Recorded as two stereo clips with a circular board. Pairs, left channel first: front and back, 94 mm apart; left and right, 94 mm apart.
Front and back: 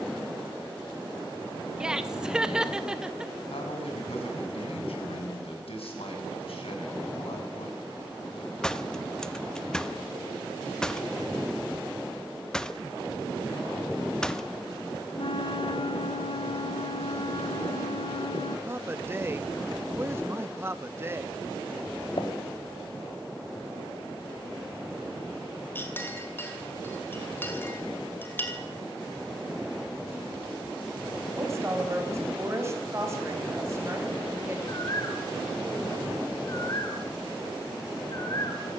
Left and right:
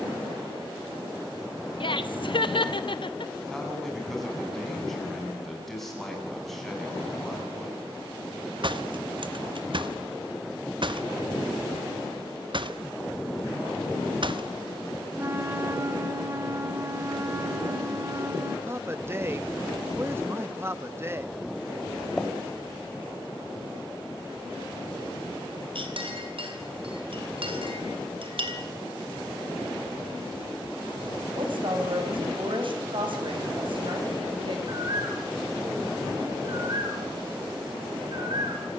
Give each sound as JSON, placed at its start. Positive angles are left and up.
{"t": 1.8, "sound": "laughter", "azimuth_deg": 100, "distance_m": 0.8}
{"t": 3.5, "sound": "a man speaking", "azimuth_deg": 0, "distance_m": 6.5}
{"t": 8.6, "sound": "a door slam", "azimuth_deg": -80, "distance_m": 1.0}
{"t": 15.1, "sound": "a flute", "azimuth_deg": -25, "distance_m": 1.1}
{"t": 18.7, "sound": "a man speaking", "azimuth_deg": -135, "distance_m": 0.8}
{"t": 22.2, "sound": "a pop", "azimuth_deg": -5, "distance_m": 1.8}
{"t": 25.8, "sound": "a clink", "azimuth_deg": -65, "distance_m": 2.5}
{"t": 31.4, "sound": "a woman speaking", "azimuth_deg": -120, "distance_m": 4.5}
{"t": 34.7, "sound": "a bird", "azimuth_deg": -50, "distance_m": 3.5}